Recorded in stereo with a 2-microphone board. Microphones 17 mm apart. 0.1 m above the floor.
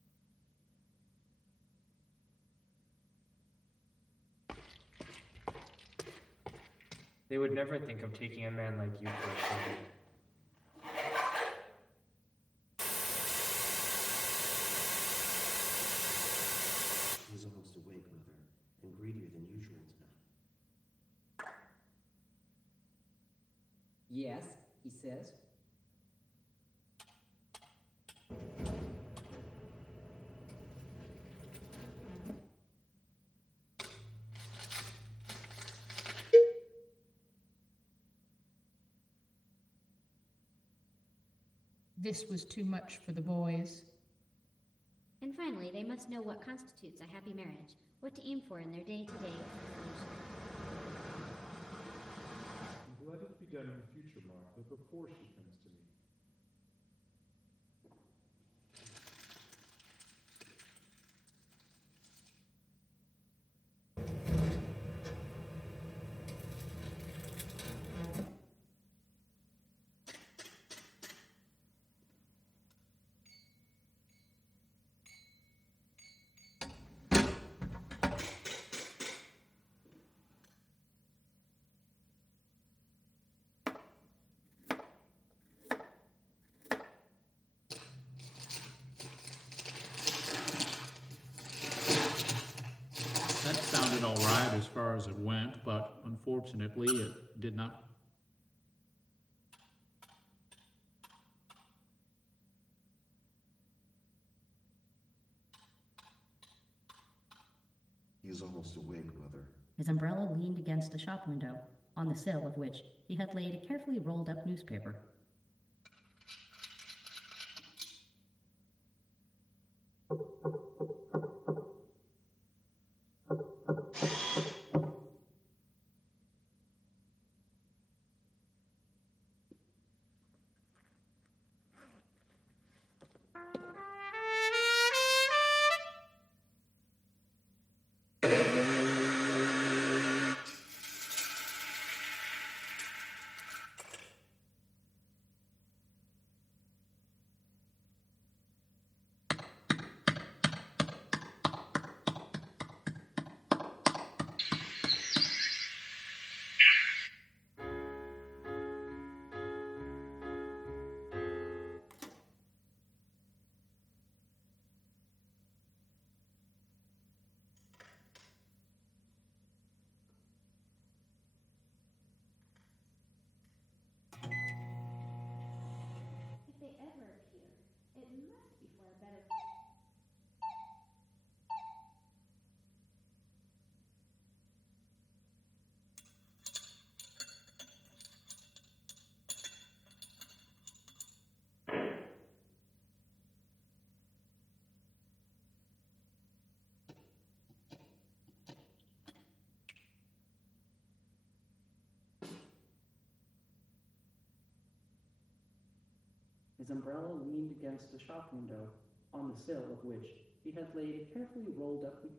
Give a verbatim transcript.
They would never think of taking a man like you for a servant. He's almost awake, Mother, and greedier than usual tonight. Yes, he says. This was too much for the boys. And finally, they must know what constitutes a happy marriage, what to aim for in their day-to-day lives. Let it be done in the future, Martha, before she comes to me. That sounded all right as far as it went, but unfortunately it did not. He is almost awake, Mother. His umbrella leaned against a shop window, on the sill of which he had laid a carefully rolled up newspaper. His umbrella leaned against the shop window, on the sill of which he had laid a carefully rolled up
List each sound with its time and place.
4.5 s footsteps: 35° left (ahead or behind), 1.3 m; by 7.0 s 40° left (ahead or behind), 3 m
7.3 s a man speaking: 40° left (ahead or behind), 2 m
9.1 s a zipper: 55° left (ahead or behind), 9.5 m
12.8 s a hiss: 10° left (ahead or behind), 1.3 m
17.3 s a man speaking: 55° left (ahead or behind), 3 m
21.4 s a clap: 40° left (ahead or behind), 7.5 m
24.1 s a man speaking: 70° left (ahead or behind), 5.5 m
27.0 s cutlery clinking: 35° left (ahead or behind), 2 m
28.3 s a cupboard door: 70° left (ahead or behind), 2 m
33.8 s crumpling: 35° left (ahead or behind), 3.5 m
36.3 s a cowbell: 55° right (ahead or behind), 0.8 m
42.0 s a woman speaking: 40° right (ahead or behind), 1.4 m
45.2 s a woman speaking: 40° left (ahead or behind), 1.9 m
49.1 s a squeak: 40° left (ahead or behind), 6 m
52.9 s a man speaking: 55° left (ahead or behind), 3.5 m
57.8 s crumpling: 70° left (ahead or behind), 5.5 m
64.0 s a cupboard door: 15° left (ahead or behind), 1.3 m
70.1 s a gunshot: 65° left (ahead or behind), 3 m
73.2 s a clink: 60° left (ahead or behind), 9.5 m
76.6 s a door slam: 40° left (ahead or behind), 1.0 m
78.2 s a gunshot: 50° left (ahead or behind), 8.5 m
83.7 s chopping: 5° right (ahead or behind), 0.6 m
87.7 s crumpling: 40° left (ahead or behind), 4.5 m
93.4 s a man speaking: 10° right (ahead or behind), 1.1 m
96.9 s a squeak: 50° left (ahead or behind), 3.5 m
99.5 s cutlery clinking: 75° left (ahead or behind), 5 m
105.5 s cutlery clinking: 50° left (ahead or behind), 7 m
108.2 s a man speaking: 70° left (ahead or behind), 3 m
109.8 s a woman speaking: 10° right (ahead or behind), 1.3 m
115.8 s breathing: 45° left (ahead or behind), 3.5 m
120.1 s knocking: 35° right (ahead or behind), 1.1 m
123.9 s a camera shutter: 75° left (ahead or behind), 2 m
129.5 s a zipper: 25° left (ahead or behind), 0.8 m
133.3 s a trumpet: 5° right (ahead or behind), 0.8 m
138.2 s a blender: 30° left (ahead or behind), 2 m
140.4 s frying: 60° left (ahead or behind), 2 m
143.8 s a camera shutter: 75° left (ahead or behind), 6.5 m
149.3 s a clap: 15° left (ahead or behind), 1.0 m
154.4 s a bird: 45° right (ahead or behind), 0.6 m
157.6 s a piano: 5° right (ahead or behind), 1.5 m
161.9 s a microwave: centre (ahead or behind), 1.0 m
167.6 s crushing: 70° left (ahead or behind), 8.5 m
174.1 s a microwave: 15° left (ahead or behind), 1.4 m
176.5 s a woman speaking: 60° left (ahead or behind), 6.5 m
179.3 s a doorbell: 55° left (ahead or behind), 3.5 m
186.0 s a rattle: 45° left (ahead or behind), 2 m
191.7 s a pop: 55° left (ahead or behind), 4 m
196.9 s ticking: 45° left (ahead or behind), 3 m
199.7 s a finger snap: 55° left (ahead or behind), 2.5 m
202.2 s a snare drum: 65° left (ahead or behind), 4.5 m
206.6 s a woman speaking: 70° left (ahead or behind), 7.5 m